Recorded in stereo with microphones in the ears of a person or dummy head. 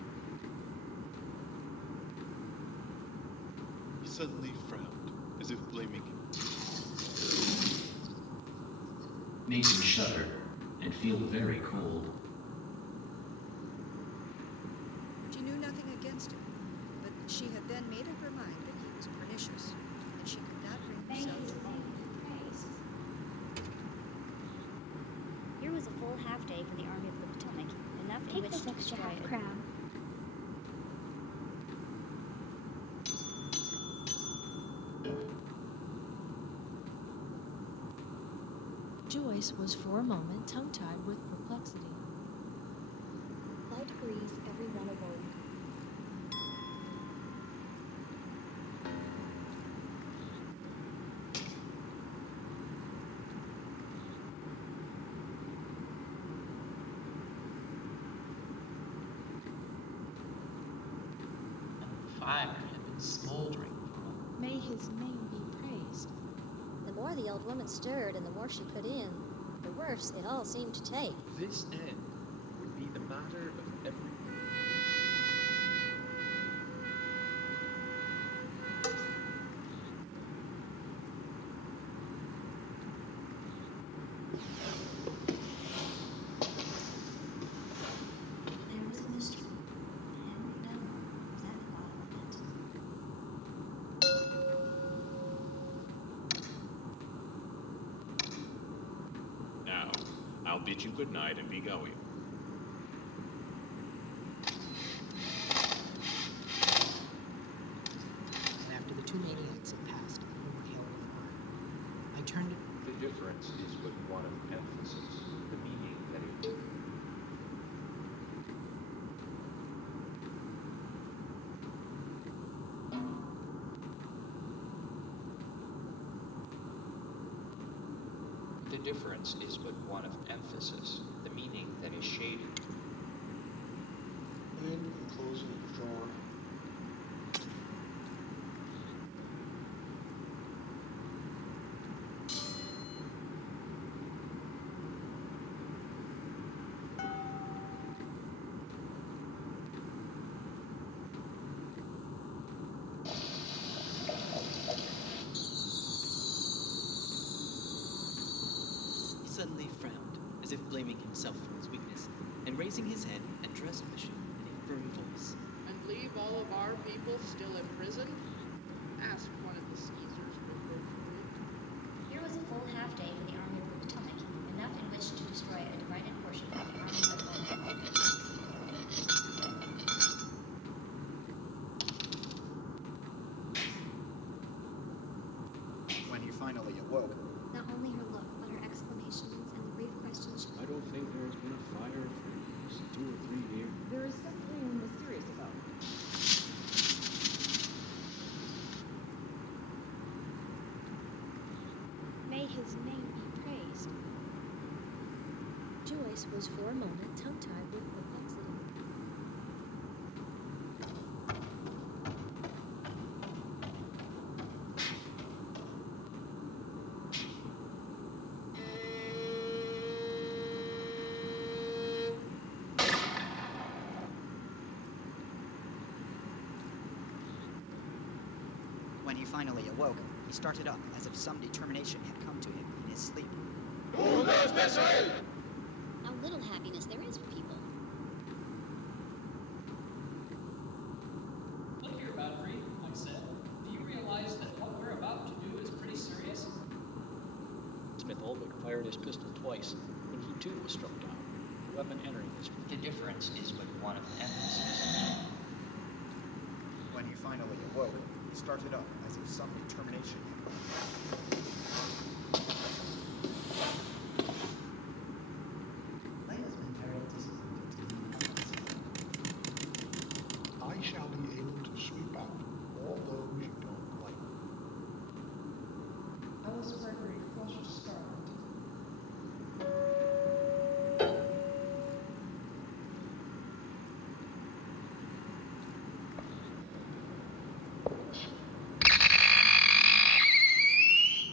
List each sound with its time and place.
4.0 s a man speaking: centre (ahead or behind), 1.8 m
6.3 s tape being pulled: 65° left (ahead or behind), 7.5 m
9.5 s a man speaking: 50° left (ahead or behind), 8 m
15.3 s a woman speaking: 65° left (ahead or behind), 0.5 m
21.0 s a woman speaking: 85° left, 6.5 m
23.6 s a thud: 45° right (ahead or behind), 0.9 m
25.6 s a woman speaking: 35° left (ahead or behind), 0.6 m
28.3 s a woman speaking: 10° left (ahead or behind), 1.8 m
33.0 s a buzzer: 35° left (ahead or behind), 7 m
35.0 s a piano: 15° left (ahead or behind), 6 m
39.1 s a woman speaking: 80° left, 0.9 m
43.7 s a woman speaking: 15° right (ahead or behind), 1.7 m
46.3 s a clink: 10° left (ahead or behind), 2 m
48.9 s a guitar: 55° left (ahead or behind), 1.3 m
51.3 s crushing: 75° left (ahead or behind), 3.5 m
61.8 s a woman speaking: 20° left (ahead or behind), 5.5 m
64.4 s a woman speaking: 20° left (ahead or behind), 1.8 m
66.8 s a woman speaking: 15° right (ahead or behind), 0.6 m
71.2 s a man speaking: 10° right (ahead or behind), 0.9 m
74.2 s a trumpet: 45° right (ahead or behind), 0.6 m
78.8 s a bell: 85° left, 3 m
84.3 s footsteps: 45° right (ahead or behind), 1.6 m; by 88.6 s 75° left (ahead or behind), 5.5 m
88.7 s a woman speaking: 65° left (ahead or behind), 8.5 m
94.0 s a chime: 35° left (ahead or behind), 3 m
96.3 s tapping: 50° left (ahead or behind), 5.5 m
99.7 s a man speaking: 40° left (ahead or behind), 2.5 m
104.4 s a drill: 15° left (ahead or behind), 4 m
108.6 s a man speaking: 75° right (ahead or behind), 1.3 m
112.8 s a man speaking: 75° left (ahead or behind), 2.5 m
116.4 s a cowbell: 35° left (ahead or behind), 1.5 m
122.9 s a snare drum: 25° left (ahead or behind), 2.5 m
128.6 s a man speaking: 25° left (ahead or behind), 3 m
132.6 s a finger snap: 5° left (ahead or behind), 1.4 m
134.6 s a drawer: 30° left (ahead or behind), 2 m
137.3 s breaking glass: 20° right (ahead or behind), 1.3 m
142.3 s a chime: 35° left (ahead or behind), 7 m
147.0 s dishes clattering: 65° left (ahead or behind), 4.5 m
153.1 s boiling: 35° left (ahead or behind), 8 m
155.3 s laughter: 60° left (ahead or behind), 4 m
159.2 s a man speaking: 55° left (ahead or behind), 1.8 m
165.7 s a woman speaking: 45° right (ahead or behind), 1.3 m
172.1 s a woman speaking: 60° left (ahead or behind), 8 m
176.5 s cutlery clinking: 10° right (ahead or behind), 0.6 m
181.8 s a dropped coin: 30° left (ahead or behind), 2 m
183.5 s an explosion: 15° left (ahead or behind), 5 m
186.1 s a man speaking: 85° left, 2.5 m
187.5 s a woman speaking: 75° left (ahead or behind), 2.5 m
190.6 s a man speaking: 10° left (ahead or behind), 2 m
193.8 s a woman speaking: 10° left (ahead or behind), 1.4 m
195.8 s a bird: 75° left (ahead or behind), 1.3 m
202.3 s a woman speaking: 40° right (ahead or behind), 0.6 m
205.9 s a woman speaking: 40° right (ahead or behind), 0.6 m
210.8 s running footsteps: 65° left (ahead or behind), 3.5 m
214.8 s an explosion: 25° left (ahead or behind), 3 m
218.5 s a violin: 20° left (ahead or behind), 1.1 m
222.8 s a gunshot: centre (ahead or behind), 2 m
229.0 s a man speaking: 85° left, 0.7 m
233.9 s a shout: 55° left (ahead or behind), 0.5 m
236.0 s a woman speaking: 30° right (ahead or behind), 0.9 m
241.8 s a man speaking: 70° left (ahead or behind), 8 m
248.0 s a man speaking: 5° right (ahead or behind), 1.8 m
252.6 s a man speaking: 45° left (ahead or behind), 5.5 m
254.1 s snoring: 70° left (ahead or behind), 6 m
256.9 s a man speaking: 60° left (ahead or behind), 2.0 m
260.5 s footsteps: 60° left (ahead or behind), 3 m; by 264.6 s 15° left (ahead or behind), 1.2 m
266.3 s a man speaking: 70° left (ahead or behind), 8 m
267.9 s a zipper: 60° right (ahead or behind), 1.3 m
270.6 s a man speaking: 5° left (ahead or behind), 3 m
276.4 s a woman speaking: 45° left (ahead or behind), 5.5 m
279.6 s a guitar: 80° left, 3 m
281.0 s a piano: 5° left (ahead or behind), 2.5 m
286.2 s writing: 5° left (ahead or behind), 3 m